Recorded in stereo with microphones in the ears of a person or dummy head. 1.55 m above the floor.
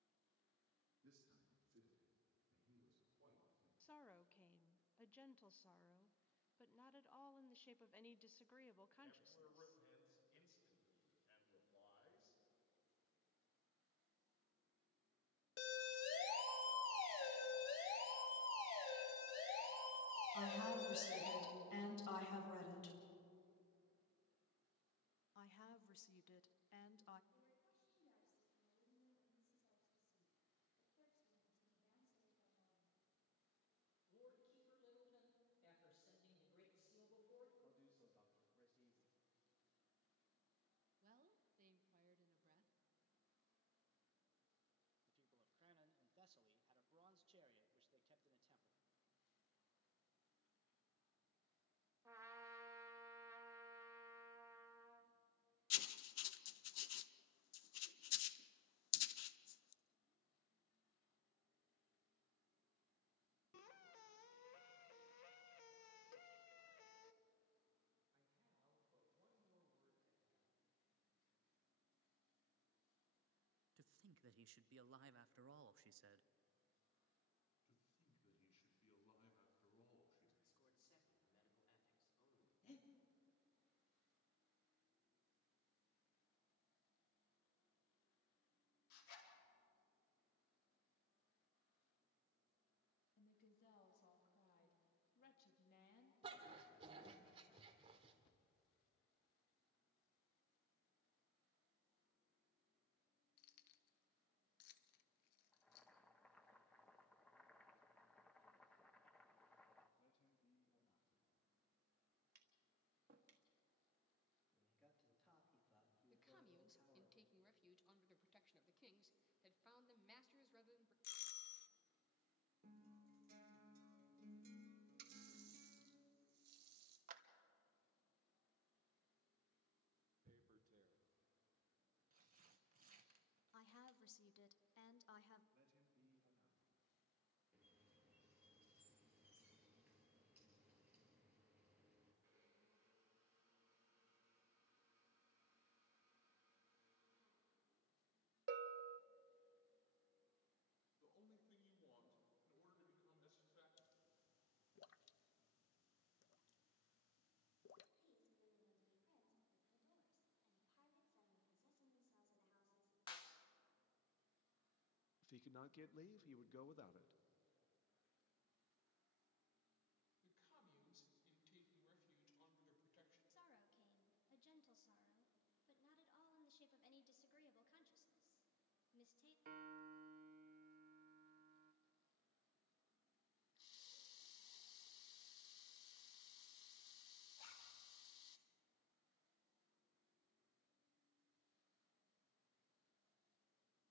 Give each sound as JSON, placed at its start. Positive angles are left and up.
{"t": 1.0, "sound": "a man speaking", "side_deg": -85, "distance_m": 2.5}
{"t": 3.8, "sound": "a woman speaking", "side_deg": 10, "distance_m": 0.6}
{"t": 9.0, "sound": "a man speaking", "side_deg": 90, "distance_m": 6.5}
{"t": 15.6, "sound": "a siren", "side_deg": 80, "distance_m": 2.0}
{"t": 20.3, "sound": "a woman speaking", "side_deg": 65, "distance_m": 7.5}
{"t": 25.4, "sound": "a woman speaking", "side_deg": 65, "distance_m": 0.8}
{"t": 27.3, "sound": "a woman speaking", "side_deg": 55, "distance_m": 8.0}
{"t": 34.1, "sound": "a man speaking", "side_deg": 75, "distance_m": 5.0}
{"t": 37.6, "sound": "a man speaking", "side_deg": 5, "distance_m": 2.5}
{"t": 41.0, "sound": "a woman speaking", "side_deg": -50, "distance_m": 1.2}
{"t": 45.1, "sound": "a man speaking", "side_deg": -30, "distance_m": 1.1}
{"t": 52.0, "sound": "a trumpet", "side_deg": -15, "distance_m": 1.2}
{"t": 55.7, "sound": "writing", "side_deg": 85, "distance_m": 0.7}
{"t": 63.5, "sound": "a squeak", "side_deg": 60, "distance_m": 0.9}
{"t": 66.1, "sound": "a cowbell", "side_deg": 70, "distance_m": 0.8}
{"t": 68.1, "sound": "a man speaking", "side_deg": -30, "distance_m": 7.0}
{"t": 73.8, "sound": "a man speaking", "side_deg": -75, "distance_m": 0.6}
{"t": 77.7, "sound": "a man speaking", "side_deg": 45, "distance_m": 4.0}
{"t": 80.4, "sound": "a man speaking", "side_deg": 55, "distance_m": 3.5}
{"t": 82.6, "sound": "breathing", "side_deg": 45, "distance_m": 3.5}
{"t": 88.9, "sound": "a zipper", "side_deg": 55, "distance_m": 5.0}
{"t": 93.2, "sound": "a woman speaking", "side_deg": 55, "distance_m": 2.5}
{"t": 96.2, "sound": "a dog barking", "side_deg": -35, "distance_m": 2.0}
{"t": 98.2, "sound": "a thud", "side_deg": 40, "distance_m": 1.6}
{"t": 103.4, "sound": "keys jangling", "side_deg": 60, "distance_m": 1.0}
{"t": 105.5, "sound": "boiling", "side_deg": 10, "distance_m": 1.2}
{"t": 110.0, "sound": "a man speaking", "side_deg": 35, "distance_m": 1.9}
{"t": 112.3, "sound": "tapping", "side_deg": -55, "distance_m": 1.4}
{"t": 114.5, "sound": "a man speaking", "side_deg": 0, "distance_m": 3.5}
{"t": 116.1, "sound": "a man speaking", "side_deg": -5, "distance_m": 1.4}
{"t": 121.0, "sound": "a doorbell", "side_deg": 50, "distance_m": 0.6}
{"t": 122.6, "sound": "a guitar", "side_deg": -55, "distance_m": 3.5}
{"t": 125.0, "sound": "a running tap", "side_deg": -60, "distance_m": 1.6}
{"t": 127.1, "sound": "a clap", "side_deg": -50, "distance_m": 1.1}
{"t": 130.2, "sound": "tearing paper", "side_deg": -45, "distance_m": 0.9}
{"t": 133.5, "sound": "a woman speaking", "side_deg": 75, "distance_m": 0.8}
{"t": 135.5, "sound": "a man speaking", "side_deg": -65, "distance_m": 3.0}
{"t": 137.5, "sound": "a squeak", "side_deg": -10, "distance_m": 4.0}
{"t": 142.2, "sound": "a blender", "side_deg": -20, "distance_m": 8.0}
{"t": 148.5, "sound": "a bell", "side_deg": -70, "distance_m": 0.7}
{"t": 151.0, "sound": "a man speaking", "side_deg": 85, "distance_m": 3.5}
{"t": 153.8, "sound": "a pop", "side_deg": 70, "distance_m": 0.5}
{"t": 158.0, "sound": "a woman speaking", "side_deg": 85, "distance_m": 6.5}
{"t": 163.1, "sound": "a clap", "side_deg": 30, "distance_m": 1.3}
{"t": 165.2, "sound": "a man speaking", "side_deg": 45, "distance_m": 0.7}
{"t": 170.2, "sound": "a man speaking", "side_deg": 50, "distance_m": 5.5}
{"t": 173.3, "sound": "a woman speaking", "side_deg": 50, "distance_m": 2.5}
{"t": 179.4, "sound": "a piano", "side_deg": -50, "distance_m": 0.9}
{"t": 183.6, "sound": "a running tap", "side_deg": 25, "distance_m": 1.4}
{"t": 187.4, "sound": "a zipper", "side_deg": 60, "distance_m": 5.0}